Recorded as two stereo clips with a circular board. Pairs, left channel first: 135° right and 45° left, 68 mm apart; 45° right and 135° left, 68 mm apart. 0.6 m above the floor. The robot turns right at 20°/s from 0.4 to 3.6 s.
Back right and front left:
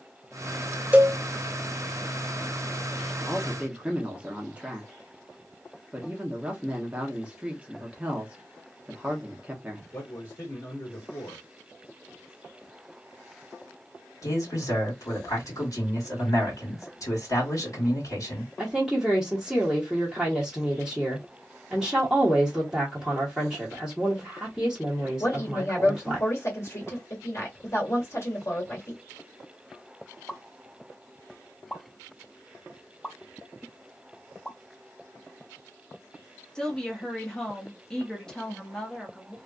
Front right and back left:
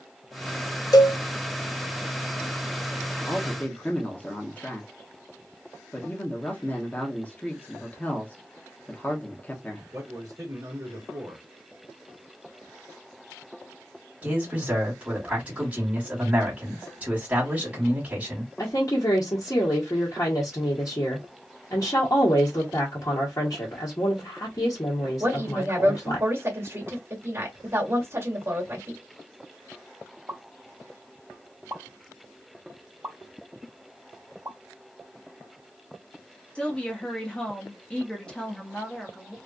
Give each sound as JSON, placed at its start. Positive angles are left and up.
{"t": 0.9, "sound": "a cowbell", "azimuth_deg": -20, "distance_m": 0.5}
{"t": 3.3, "sound": "a man speaking", "azimuth_deg": -15, "distance_m": 1.0}
{"t": 9.9, "sound": "a man speaking", "azimuth_deg": 180, "distance_m": 1.8}
{"t": 14.2, "sound": "a man speaking", "azimuth_deg": -155, "distance_m": 2.0}
{"t": 18.6, "sound": "a woman speaking", "azimuth_deg": -45, "distance_m": 1.2}
{"t": 25.2, "sound": "a woman speaking", "azimuth_deg": -175, "distance_m": 1.9}
{"t": 30.3, "sound": "a pop", "azimuth_deg": 145, "distance_m": 0.6}
{"t": 36.5, "sound": "a woman speaking", "azimuth_deg": -75, "distance_m": 1.1}